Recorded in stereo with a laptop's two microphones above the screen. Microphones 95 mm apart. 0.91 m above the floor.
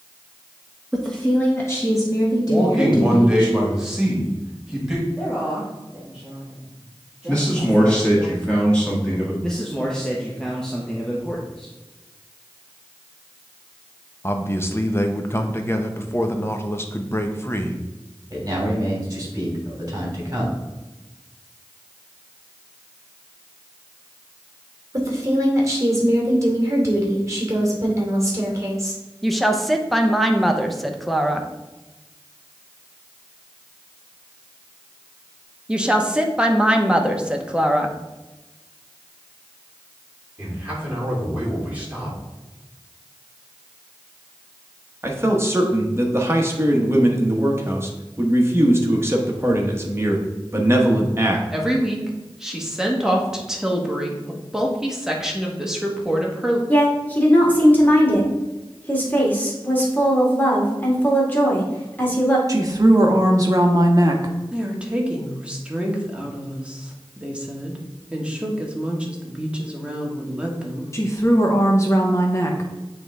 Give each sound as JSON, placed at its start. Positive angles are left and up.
{"t": 0.9, "sound": "a woman speaking", "side_deg": 0, "distance_m": 0.6}
{"t": 2.5, "sound": "a man speaking", "side_deg": -5, "distance_m": 1.5}
{"t": 5.2, "sound": "a woman speaking", "side_deg": -10, "distance_m": 1.9}
{"t": 7.3, "sound": "a man speaking", "side_deg": 10, "distance_m": 1.2}
{"t": 9.4, "sound": "a man speaking", "side_deg": 5, "distance_m": 1.0}
{"t": 14.2, "sound": "a man speaking", "side_deg": 25, "distance_m": 0.8}
{"t": 18.3, "sound": "a man speaking", "side_deg": -35, "distance_m": 3.5}
{"t": 24.9, "sound": "a woman speaking", "side_deg": -35, "distance_m": 2.5}
{"t": 29.2, "sound": "a woman speaking", "side_deg": 0, "distance_m": 0.7}
{"t": 35.7, "sound": "a woman speaking", "side_deg": -10, "distance_m": 1.0}
{"t": 40.4, "sound": "a man speaking", "side_deg": -15, "distance_m": 3.0}
{"t": 45.0, "sound": "a man speaking", "side_deg": -25, "distance_m": 1.3}
{"t": 51.5, "sound": "a woman speaking", "side_deg": -5, "distance_m": 1.5}
{"t": 56.7, "sound": "a woman speaking", "side_deg": 20, "distance_m": 2.5}
{"t": 62.5, "sound": "a woman speaking", "side_deg": -40, "distance_m": 1.2}
{"t": 64.5, "sound": "a woman speaking", "side_deg": -10, "distance_m": 1.6}
{"t": 70.9, "sound": "a woman speaking", "side_deg": 30, "distance_m": 0.8}